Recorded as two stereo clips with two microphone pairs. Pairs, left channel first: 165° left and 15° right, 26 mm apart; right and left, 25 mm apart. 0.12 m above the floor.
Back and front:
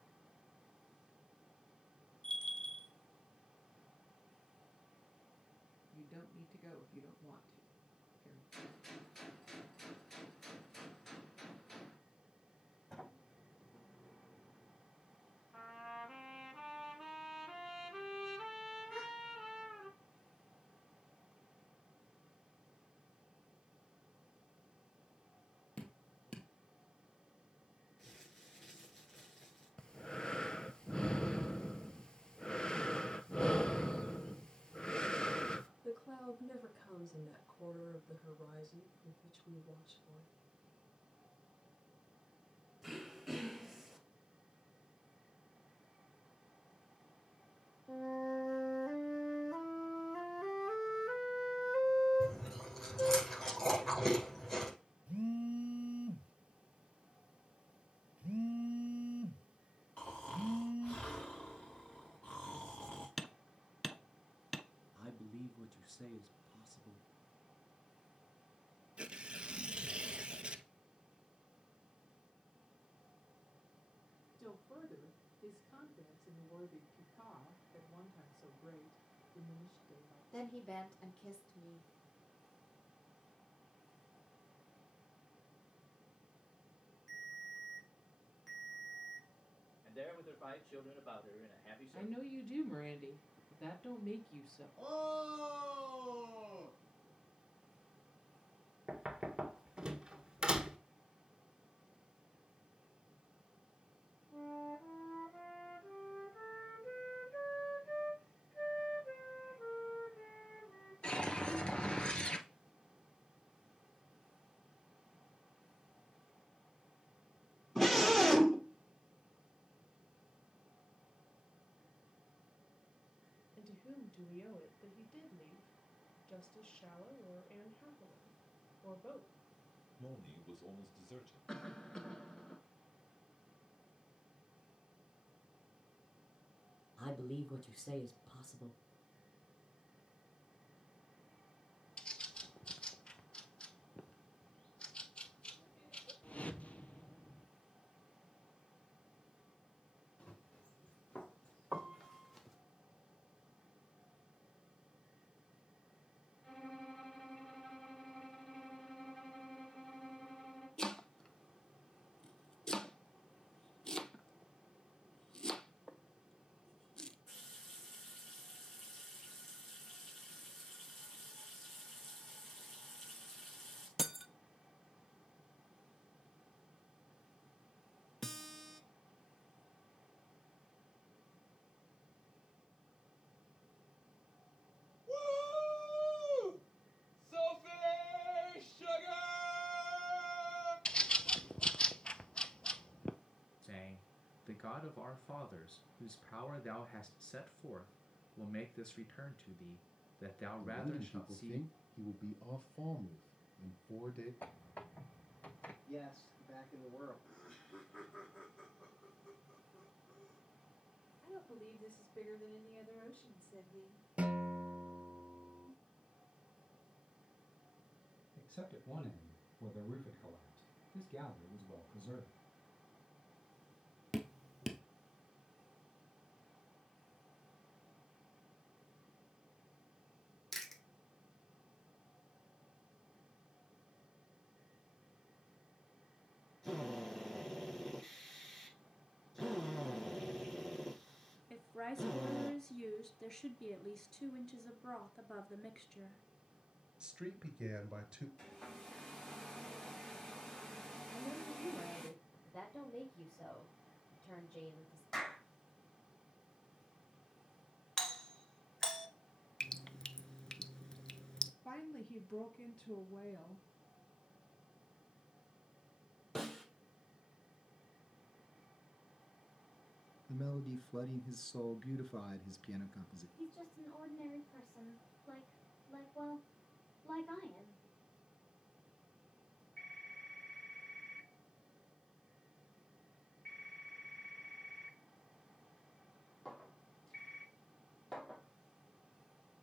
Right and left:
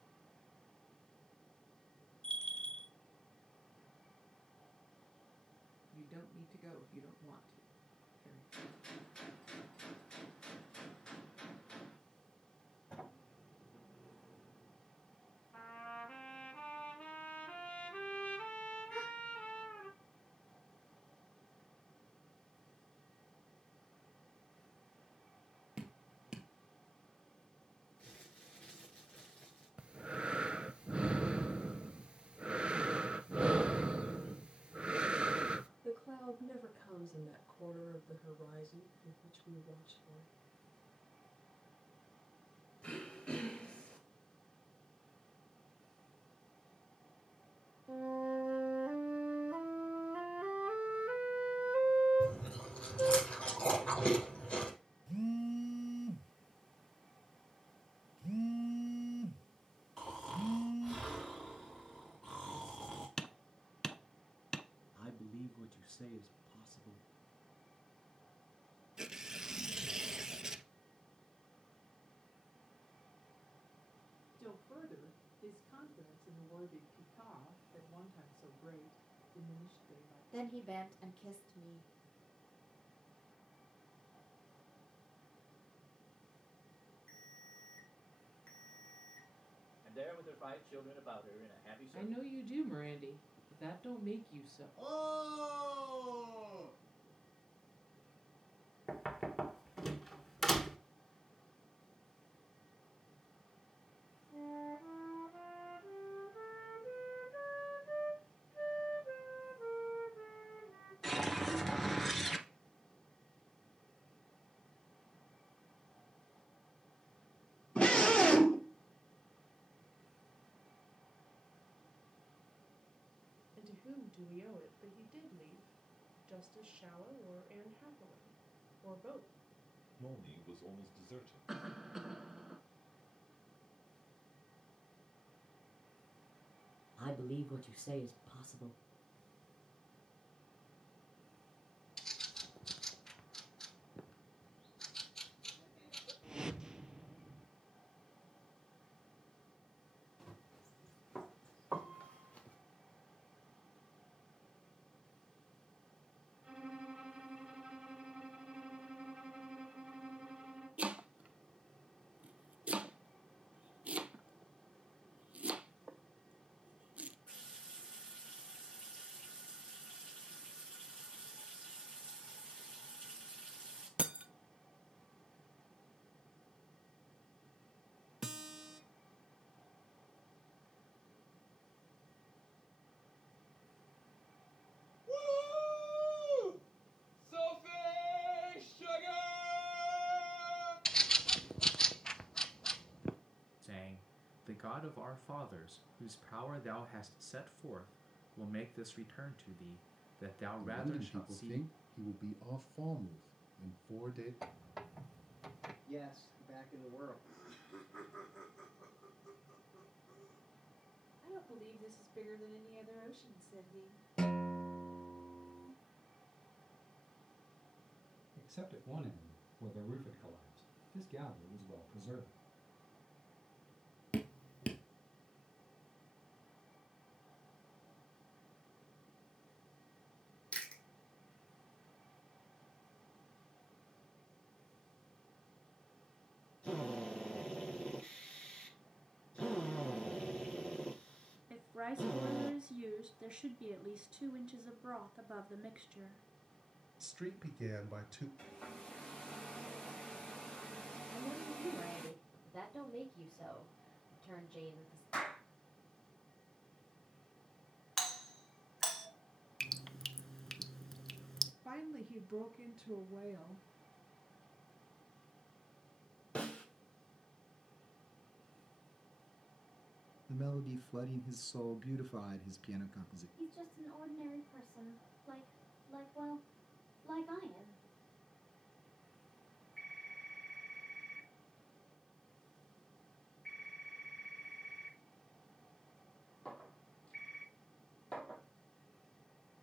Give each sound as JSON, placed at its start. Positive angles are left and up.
{"t": 2.2, "sound": "a bell", "azimuth_deg": -140, "distance_m": 1.2}
{"t": 5.9, "sound": "a woman speaking", "azimuth_deg": -150, "distance_m": 1.6}
{"t": 8.5, "sound": "a gunshot", "azimuth_deg": -130, "distance_m": 2.5}
{"t": 12.9, "sound": "a sliding door", "azimuth_deg": -125, "distance_m": 6.0}
{"t": 15.5, "sound": "a trumpet", "azimuth_deg": -90, "distance_m": 1.9}
{"t": 18.9, "sound": "a gasp", "azimuth_deg": -140, "distance_m": 4.5}
{"t": 25.8, "sound": "dripping", "azimuth_deg": 140, "distance_m": 2.0}
{"t": 28.0, "sound": "crumpling", "azimuth_deg": -115, "distance_m": 5.5}
{"t": 29.8, "sound": "breathing", "azimuth_deg": 115, "distance_m": 0.5}
{"t": 35.8, "sound": "a woman speaking", "azimuth_deg": -120, "distance_m": 5.0}
{"t": 42.8, "sound": "throat clearing", "azimuth_deg": -105, "distance_m": 2.0}
{"t": 47.9, "sound": "a flute", "azimuth_deg": 70, "distance_m": 0.8}
{"t": 52.2, "sound": "chewing", "azimuth_deg": -115, "distance_m": 6.5}
{"t": 55.1, "sound": "a phone buzzing", "azimuth_deg": -5, "distance_m": 1.1}
{"t": 60.0, "sound": "snoring", "azimuth_deg": -160, "distance_m": 3.5}
{"t": 63.2, "sound": "hammering", "azimuth_deg": -110, "distance_m": 0.7}
{"t": 65.0, "sound": "a man speaking", "azimuth_deg": -110, "distance_m": 1.3}
{"t": 69.0, "sound": "tearing paper", "azimuth_deg": 30, "distance_m": 0.6}
{"t": 74.4, "sound": "a woman speaking", "azimuth_deg": -130, "distance_m": 4.0}
{"t": 80.3, "sound": "a woman speaking", "azimuth_deg": -140, "distance_m": 4.0}
{"t": 87.1, "sound": "a ringtone", "azimuth_deg": -110, "distance_m": 2.5}
{"t": 89.8, "sound": "a man speaking", "azimuth_deg": -135, "distance_m": 6.0}
{"t": 91.9, "sound": "a woman speaking", "azimuth_deg": -145, "distance_m": 2.5}
{"t": 94.8, "sound": "a shout", "azimuth_deg": 20, "distance_m": 2.0}
{"t": 98.9, "sound": "knocking", "azimuth_deg": -20, "distance_m": 1.3}
{"t": 104.3, "sound": "a flute", "azimuth_deg": -130, "distance_m": 5.0}
{"t": 111.0, "sound": "a whoosh", "azimuth_deg": -170, "distance_m": 1.4}
{"t": 117.8, "sound": "a scream", "azimuth_deg": -120, "distance_m": 2.5}
{"t": 123.6, "sound": "a woman speaking", "azimuth_deg": 125, "distance_m": 2.5}
{"t": 130.0, "sound": "a man speaking", "azimuth_deg": -115, "distance_m": 3.0}
{"t": 131.5, "sound": "a cough", "azimuth_deg": 140, "distance_m": 1.2}
{"t": 137.0, "sound": "a man speaking", "azimuth_deg": -125, "distance_m": 3.0}
{"t": 142.0, "sound": "a bird", "azimuth_deg": -155, "distance_m": 1.0}
{"t": 146.2, "sound": "a whoosh", "azimuth_deg": 150, "distance_m": 0.7}
{"t": 150.2, "sound": "running footsteps", "azimuth_deg": -170, "distance_m": 3.5}
{"t": 151.7, "sound": "a piano", "azimuth_deg": 45, "distance_m": 0.5}
{"t": 156.4, "sound": "a violin", "azimuth_deg": 105, "distance_m": 1.7}
{"t": 160.8, "sound": "chopping", "azimuth_deg": 105, "distance_m": 0.6}
{"t": 167.3, "sound": "a running tap", "azimuth_deg": -115, "distance_m": 5.5}
{"t": 174.0, "sound": "breaking glass", "azimuth_deg": 70, "distance_m": 0.7}
{"t": 178.2, "sound": "a guitar", "azimuth_deg": 115, "distance_m": 0.7}
{"t": 185.1, "sound": "a shout", "azimuth_deg": -130, "distance_m": 6.0}
{"t": 190.8, "sound": "a bird", "azimuth_deg": -145, "distance_m": 0.6}
{"t": 193.6, "sound": "a man speaking", "azimuth_deg": 170, "distance_m": 1.5}
{"t": 200.6, "sound": "a man speaking", "azimuth_deg": 175, "distance_m": 2.0}
{"t": 204.4, "sound": "a squeak", "azimuth_deg": 180, "distance_m": 0.9}
{"t": 205.9, "sound": "a man speaking", "azimuth_deg": -145, "distance_m": 5.0}
{"t": 207.2, "sound": "laughter", "azimuth_deg": -140, "distance_m": 5.0}
{"t": 211.2, "sound": "a woman speaking", "azimuth_deg": -155, "distance_m": 4.5}
{"t": 214.2, "sound": "a guitar", "azimuth_deg": -35, "distance_m": 0.9}
{"t": 218.4, "sound": "a man speaking", "azimuth_deg": 170, "distance_m": 3.5}
{"t": 224.1, "sound": "dripping", "azimuth_deg": -105, "distance_m": 1.3}
{"t": 230.5, "sound": "chewing", "azimuth_deg": -110, "distance_m": 1.9}
{"t": 236.6, "sound": "a drill", "azimuth_deg": -115, "distance_m": 5.5}
{"t": 241.5, "sound": "a woman speaking", "azimuth_deg": 105, "distance_m": 1.5}
{"t": 247.0, "sound": "a man speaking", "azimuth_deg": 25, "distance_m": 1.7}
{"t": 248.4, "sound": "a hair dryer", "azimuth_deg": -130, "distance_m": 4.5}
{"t": 251.1, "sound": "a woman speaking", "azimuth_deg": -150, "distance_m": 5.0}
{"t": 255.1, "sound": "a clap", "azimuth_deg": -125, "distance_m": 5.0}
{"t": 258.0, "sound": "a doorbell", "azimuth_deg": -155, "distance_m": 1.6}
{"t": 259.6, "sound": "dripping", "azimuth_deg": -150, "distance_m": 0.6}
{"t": 261.6, "sound": "a woman speaking", "azimuth_deg": 155, "distance_m": 1.8}
{"t": 266.4, "sound": "a snare drum", "azimuth_deg": -120, "distance_m": 2.5}
{"t": 270.3, "sound": "a man speaking", "azimuth_deg": -170, "distance_m": 1.2}
{"t": 273.4, "sound": "a woman speaking", "azimuth_deg": -155, "distance_m": 4.5}
{"t": 279.8, "sound": "a phone ringing", "azimuth_deg": -140, "distance_m": 5.0}
{"t": 286.4, "sound": "a clink", "azimuth_deg": -125, "distance_m": 3.0}